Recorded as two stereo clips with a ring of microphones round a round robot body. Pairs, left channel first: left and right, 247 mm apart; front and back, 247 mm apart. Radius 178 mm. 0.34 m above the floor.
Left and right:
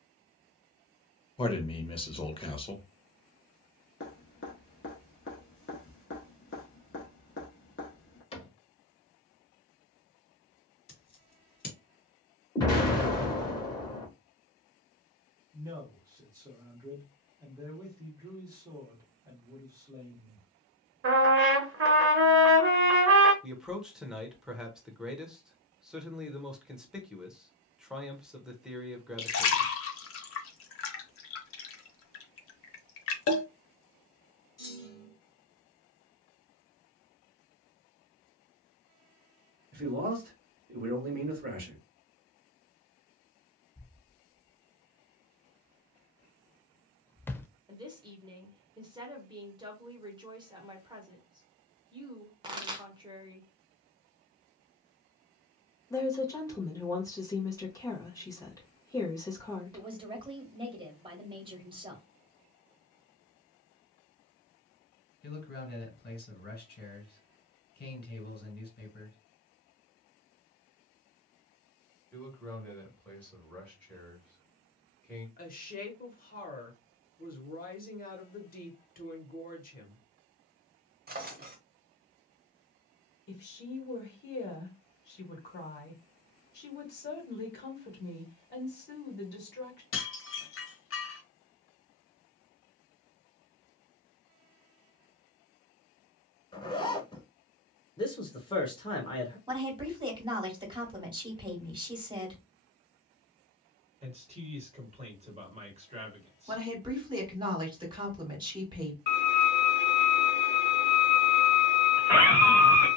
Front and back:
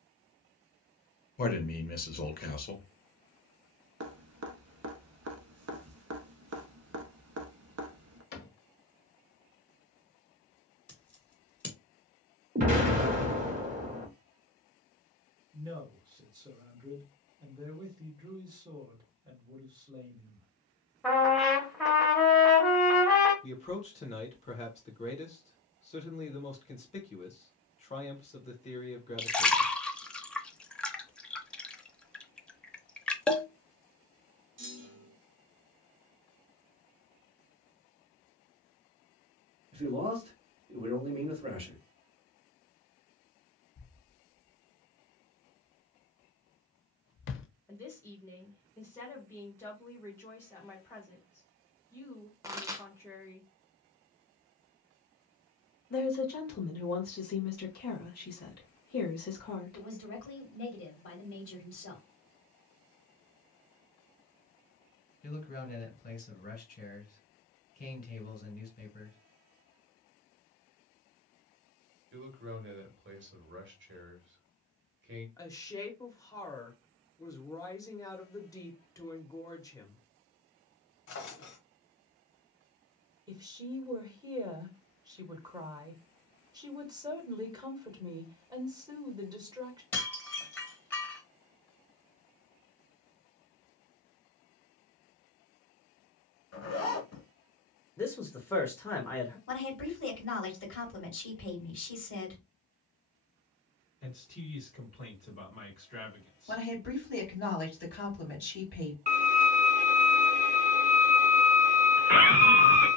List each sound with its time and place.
1.4 s a man speaking: 30° left, 1.0 m
4.0 s dripping: 150° left, 0.7 m
8.3 s a cupboard door: 30° left, 1.4 m
10.9 s scissors: 80° left, 1.8 m
12.6 s an explosion: 155° left, 1.3 m
15.5 s a man speaking: 140° right, 1.4 m
21.0 s a trumpet: 90° right, 0.9 m
23.4 s a man speaking: 5° right, 1.0 m
29.2 s a splash: 85° left, 0.7 m
34.6 s a clunk: 165° left, 1.2 m
39.7 s a man speaking: 120° right, 1.0 m
43.8 s a thud: 10° left, 0.6 m
47.7 s a woman speaking: 60° right, 1.1 m
52.4 s a pop: 125° right, 0.5 m
55.9 s a woman speaking: 20° left, 1.2 m
59.7 s a woman speaking: 20° right, 1.5 m
65.2 s a man speaking: 50° left, 2 m
72.1 s a man speaking: 170° left, 1.1 m
75.4 s a woman speaking: 70° left, 1.2 m
81.1 s a drawer: 40° right, 0.9 m
83.3 s a woman speaking: 110° left, 1.2 m
89.9 s dishes clattering: 80° left, 1.2 m
96.5 s a zipper: 20° left, 1.4 m
98.0 s a man speaking: 60° left, 0.9 m
99.5 s a woman speaking: 25° right, 1.7 m
104.0 s a man speaking: 40° right, 1.9 m
106.5 s a woman speaking: 25° right, 2.0 m
109.1 s a violin: 125° left, 0.8 m
112.0 s a scream: 165° right, 1.4 m